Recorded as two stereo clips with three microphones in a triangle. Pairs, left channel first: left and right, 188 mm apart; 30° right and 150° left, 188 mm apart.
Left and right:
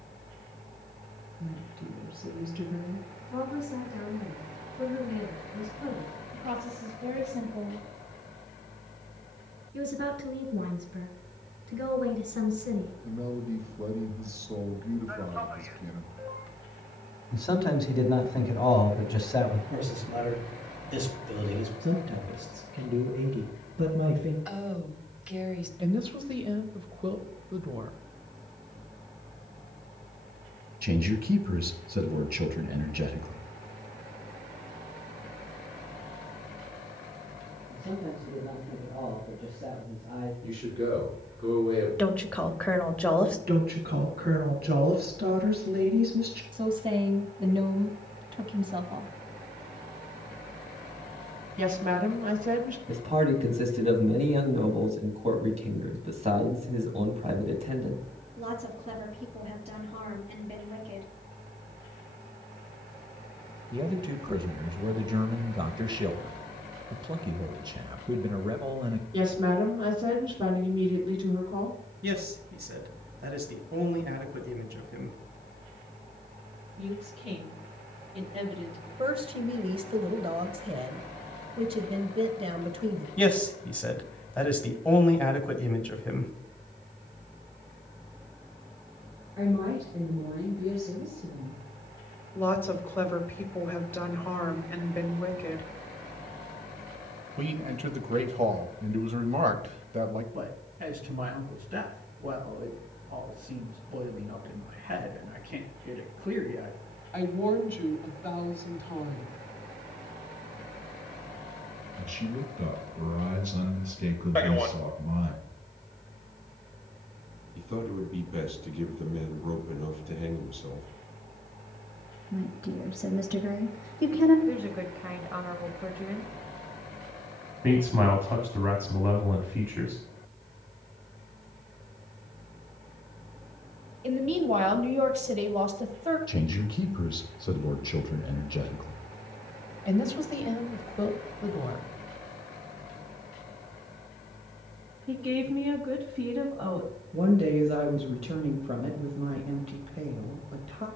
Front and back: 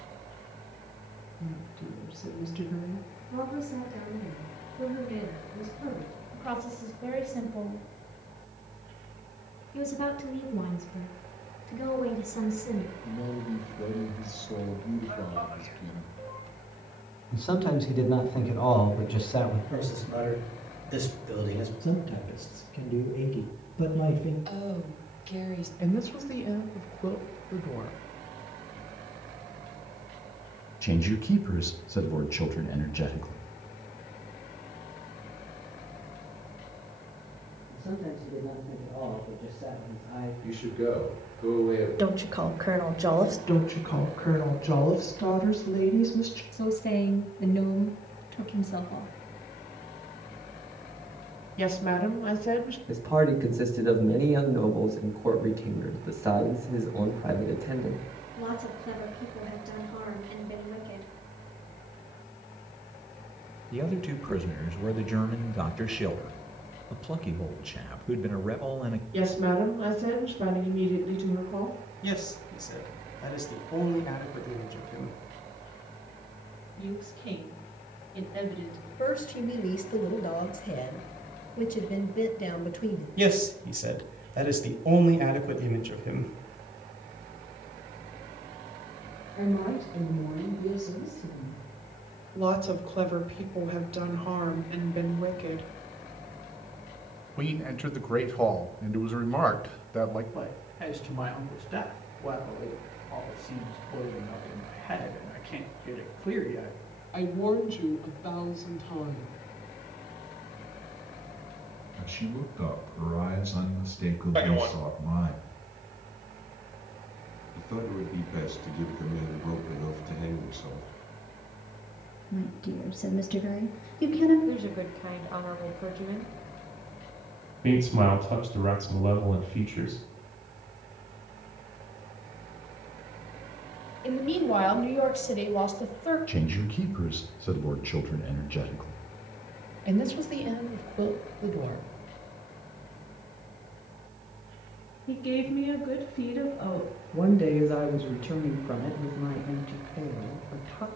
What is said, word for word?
Barbara sat down again. For her manner was perfect. The process is very simple. He was about to leave Winesburg, to go away to some city. The melody flooding his soul, beautifying his piano. And sometimes he did not think at all, but just sat with Nurses muttered, "This building is..." Some typists can do eighty, but my finger... Oh, Gary's... And this was the end of Quilt the Dwarf. "Change your keepers," said Lord Chiltern energetically. Sometimes he did not think at all, but just sat with his eyes... You should go. Go away. Don't you call Colonel Jolliffe's... Don't you call Colonel Jolliffe's daughters ladies, Miss Ch... So saying, the gnome took himself off. "Yes, madam," I said. His party consisted of many young nobles and court retainers, besides his own private attendant. Lots of clever people have done harm and been wicked. The other two prisoners were the German Doctor Schiller, a plucky old chap who'd been a rebel and a... "Yes, madam," I said, responding immediately to her call. "Yes," he said. "That is the only adequate image of him." Youth's king, in evident... First he released the little dog's head, which had been bent down between them. "Yes," he said. "That is the only adequate image of him." "I might, in the morning, be of service to them." "Lots of clever people have done harm and been wicked." Queen entered the great hall, and it was remarked that, like... "But as to my uncle's death, well, it all seems boiling up in my head, and I can't get it clear yet." "I warned you a thousand times." As she looked up, her eyes unmistakably sought mine. He thought it would be best to give the man rope enough to hang himself. "My dear," said Mister Gray, "you cannot..." "There's a good, kind, honorable clergyman." A faint smile touched the rat's malevolent features. In the meanwhile, New York City lost a third... "Change your keepers," said Lord Chiltern energetically. And this was the end of Quilt the Dwarf. "He gave me a good feed of oats." One day as I was returning from it with my empty pail, a top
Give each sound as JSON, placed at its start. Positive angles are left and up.
{"t": 1.4, "sound": "a woman speaking", "azimuth_deg": -105, "distance_m": 3.0}
{"t": 3.3, "sound": "a woman speaking", "azimuth_deg": -175, "distance_m": 3.5}
{"t": 6.3, "sound": "a woman speaking", "azimuth_deg": -125, "distance_m": 1.6}
{"t": 9.7, "sound": "a woman speaking", "azimuth_deg": -80, "distance_m": 3.0}
{"t": 13.0, "sound": "a man speaking", "azimuth_deg": -25, "distance_m": 1.7}
{"t": 15.1, "sound": "a man speaking", "azimuth_deg": -170, "distance_m": 1.3}
{"t": 17.3, "sound": "a man speaking", "azimuth_deg": 25, "distance_m": 1.8}
{"t": 19.7, "sound": "a man speaking", "azimuth_deg": -135, "distance_m": 4.5}
{"t": 21.8, "sound": "a man speaking", "azimuth_deg": -70, "distance_m": 3.0}
{"t": 24.4, "sound": "a woman speaking", "azimuth_deg": -170, "distance_m": 1.8}
{"t": 25.8, "sound": "a woman speaking", "azimuth_deg": -80, "distance_m": 1.0}
{"t": 30.8, "sound": "a man speaking", "azimuth_deg": -100, "distance_m": 1.6}
{"t": 37.7, "sound": "a man speaking", "azimuth_deg": -135, "distance_m": 5.0}
{"t": 40.4, "sound": "a man speaking", "azimuth_deg": -150, "distance_m": 5.0}
{"t": 42.0, "sound": "a woman speaking", "azimuth_deg": 160, "distance_m": 1.1}
{"t": 43.5, "sound": "a woman speaking", "azimuth_deg": -100, "distance_m": 3.0}
{"t": 46.5, "sound": "a woman speaking", "azimuth_deg": -30, "distance_m": 1.7}
{"t": 51.6, "sound": "a woman speaking", "azimuth_deg": -60, "distance_m": 2.0}
{"t": 52.9, "sound": "a man speaking", "azimuth_deg": -135, "distance_m": 2.5}
{"t": 58.4, "sound": "a woman speaking", "azimuth_deg": -145, "distance_m": 5.0}
{"t": 63.7, "sound": "a man speaking", "azimuth_deg": -125, "distance_m": 0.9}
{"t": 69.1, "sound": "a woman speaking", "azimuth_deg": -155, "distance_m": 3.5}
{"t": 72.0, "sound": "a man speaking", "azimuth_deg": -95, "distance_m": 2.5}
{"t": 76.8, "sound": "a woman speaking", "azimuth_deg": -145, "distance_m": 5.0}
{"t": 79.0, "sound": "a woman speaking", "azimuth_deg": -45, "distance_m": 1.5}
{"t": 83.2, "sound": "a man speaking", "azimuth_deg": 170, "distance_m": 1.8}
{"t": 89.4, "sound": "a woman speaking", "azimuth_deg": -160, "distance_m": 4.5}
{"t": 92.3, "sound": "a woman speaking", "azimuth_deg": 160, "distance_m": 1.4}
{"t": 97.4, "sound": "a man speaking", "azimuth_deg": -115, "distance_m": 1.2}
{"t": 100.3, "sound": "a man speaking", "azimuth_deg": -120, "distance_m": 3.0}
{"t": 107.1, "sound": "a woman speaking", "azimuth_deg": 10, "distance_m": 2.0}
{"t": 112.0, "sound": "a man speaking", "azimuth_deg": -135, "distance_m": 2.5}
{"t": 114.3, "sound": "a man speaking", "azimuth_deg": 150, "distance_m": 1.6}
{"t": 117.5, "sound": "a man speaking", "azimuth_deg": -145, "distance_m": 3.0}
{"t": 122.3, "sound": "a woman speaking", "azimuth_deg": -20, "distance_m": 1.5}
{"t": 124.5, "sound": "a woman speaking", "azimuth_deg": -165, "distance_m": 1.0}
{"t": 127.6, "sound": "a man speaking", "azimuth_deg": -165, "distance_m": 1.7}
{"t": 134.0, "sound": "a woman speaking", "azimuth_deg": -60, "distance_m": 2.0}
{"t": 136.3, "sound": "a man speaking", "azimuth_deg": 45, "distance_m": 1.3}
{"t": 139.8, "sound": "a woman speaking", "azimuth_deg": 155, "distance_m": 1.4}
{"t": 145.1, "sound": "a woman speaking", "azimuth_deg": -30, "distance_m": 1.9}
{"t": 147.1, "sound": "a woman speaking", "azimuth_deg": -105, "distance_m": 1.5}